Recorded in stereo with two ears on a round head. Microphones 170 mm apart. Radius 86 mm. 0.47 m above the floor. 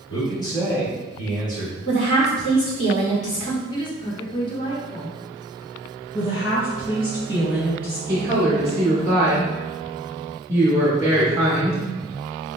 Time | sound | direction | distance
0.1 | a man speaking | 20° left (ahead or behind) | 1.5 m
1.9 | a woman speaking | 35° left (ahead or behind) | 1.7 m
3.7 | a woman speaking | 25° left (ahead or behind) | 0.7 m
6.1 | a woman speaking | centre (ahead or behind) | 1.5 m
8.1 | a woman speaking | 15° right (ahead or behind) | 0.9 m